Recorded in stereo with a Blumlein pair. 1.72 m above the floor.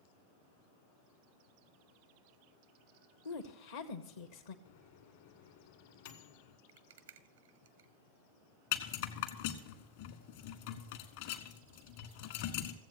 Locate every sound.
3.2 s a woman speaking: 60° left, 0.9 m
4.7 s a microwave: 55° left, 1.4 m
6.7 s a rattle: 60° right, 0.7 m
8.7 s a rattle: 50° left, 1.3 m